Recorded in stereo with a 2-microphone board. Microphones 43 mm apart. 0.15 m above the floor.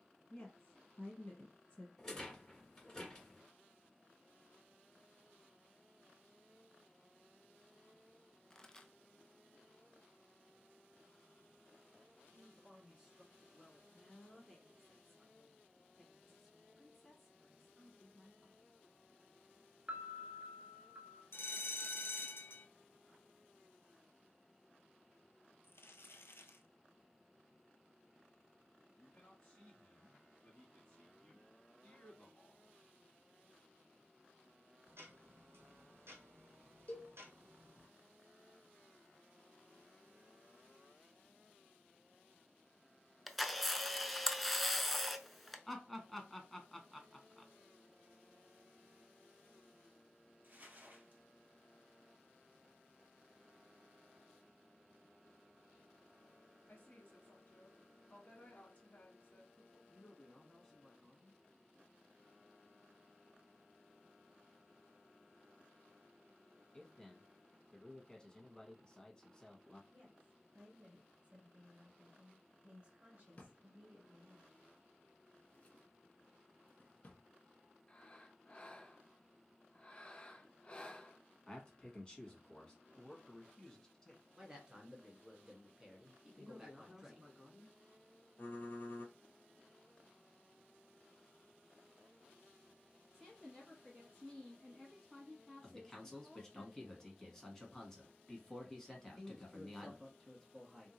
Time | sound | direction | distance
0.3 | a woman speaking | 25° left (ahead or behind) | 1.1 m
2.0 | a rattle | 10° left (ahead or behind) | 2 m
8.5 | a pop | 15° left (ahead or behind) | 0.6 m
12.3 | a man speaking | 10° right (ahead or behind) | 1.5 m
13.9 | a woman speaking | centre (ahead or behind) | 1.3 m
19.9 | a piano | 30° right (ahead or behind) | 0.6 m
21.3 | a bell | 65° left (ahead or behind) | 0.7 m
25.6 | crumpling | 65° left (ahead or behind) | 0.6 m
29.0 | a man speaking | 20° left (ahead or behind) | 1.7 m
34.9 | ticking | 70° right (ahead or behind) | 0.9 m
36.9 | a cowbell | 40° left (ahead or behind) | 1.5 m
43.3 | a camera shutter | centre (ahead or behind) | 0.5 m
45.7 | laughter | 5° left (ahead or behind) | 1.1 m
50.4 | crumpling | 40° right (ahead or behind) | 1.3 m
56.7 | a woman speaking | 30° left (ahead or behind) | 1.6 m
59.9 | a man speaking | 5° left (ahead or behind) | 1.3 m
66.7 | a man speaking | 20° left (ahead or behind) | 1.1 m
69.9 | a woman speaking | 25° right (ahead or behind) | 1.8 m
73.4 | a drawer | 35° left (ahead or behind) | 0.9 m
77.9 | breathing | 30° left (ahead or behind) | 0.7 m
81.5 | a man speaking | 20° left (ahead or behind) | 1.3 m
83.0 | a man speaking | 15° left (ahead or behind) | 1.1 m
84.4 | a man speaking | 15° right (ahead or behind) | 1.3 m
86.3 | a man speaking | 10° right (ahead or behind) | 1.3 m
88.4 | typing on a keyboard | 55° left (ahead or behind) | 1.3 m
93.1 | a woman speaking | centre (ahead or behind) | 1.4 m
95.6 | a man speaking | 10° left (ahead or behind) | 1.2 m
99.0 | a man speaking | centre (ahead or behind) | 1.1 m